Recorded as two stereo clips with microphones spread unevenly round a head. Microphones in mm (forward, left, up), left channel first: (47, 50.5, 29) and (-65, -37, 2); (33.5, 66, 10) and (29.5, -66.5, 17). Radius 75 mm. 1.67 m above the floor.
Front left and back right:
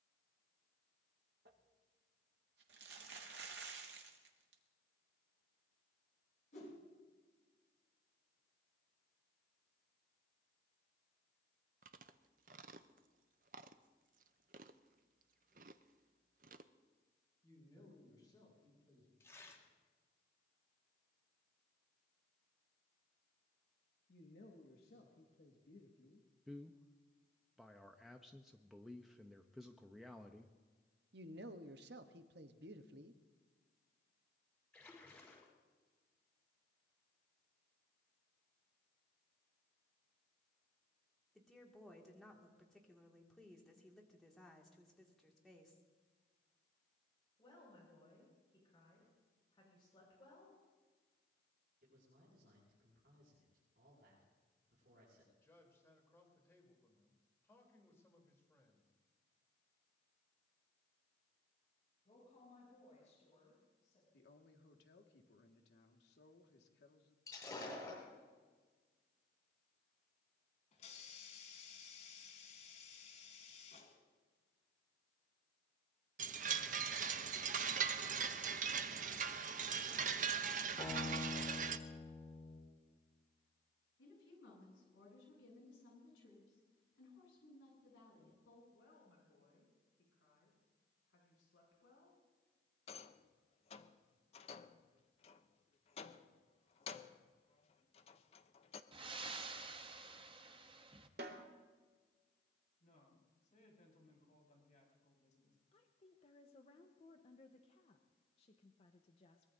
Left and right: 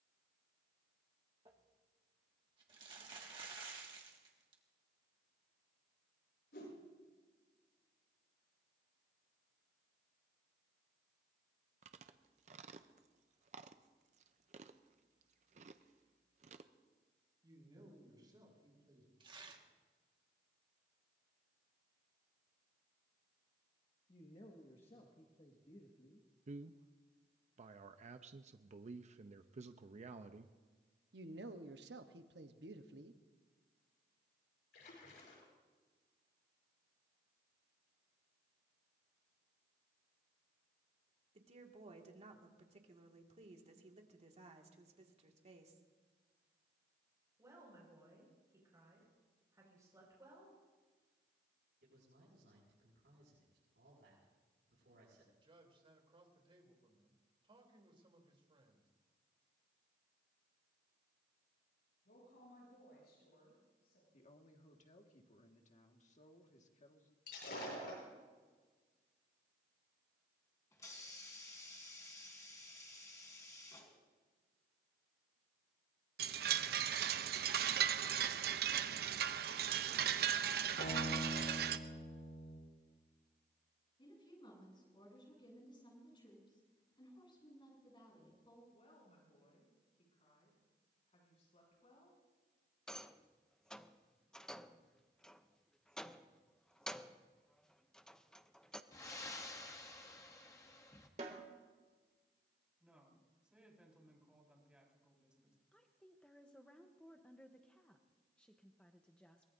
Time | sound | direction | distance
1.4 | crumpling | 145° right | 1.6 m
6.5 | a whoosh | 80° left | 10 m
11.8 | chewing | 105° right | 0.6 m
17.4 | a man speaking | 30° right | 7 m
19.2 | tearing paper | 35° right | 1.8 m
24.1 | a man speaking | 40° left | 1.7 m
26.5 | a man speaking | 50° right | 0.7 m
31.1 | a man speaking | 120° right | 1.0 m
34.7 | a splash | 115° left | 5.5 m
41.4 | a woman speaking | 50° right | 2 m
47.4 | a woman speaking | 25° right | 5.5 m
51.8 | a man speaking | 115° right | 6.5 m
55.4 | a man speaking | 40° right | 3.5 m
62.0 | a woman speaking | 85° left | 7.5 m
64.1 | a woman speaking | 50° left | 1.9 m
67.3 | breaking glass | 105° left | 9.5 m
70.7 | a hiss | 20° left | 2.5 m
76.2 | a chime | 95° right | 0.6 m
80.8 | a guitar | 95° left | 7.5 m
84.0 | a woman speaking | 30° left | 8.5 m
88.7 | a woman speaking | 45° left | 7 m
92.9 | a rattle | straight ahead | 0.6 m
98.9 | breathing | 160° left | 0.9 m
101.2 | a snare drum | 125° right | 1.9 m
102.8 | a woman speaking | 10° right | 5 m
105.7 | a woman speaking | 5° left | 0.9 m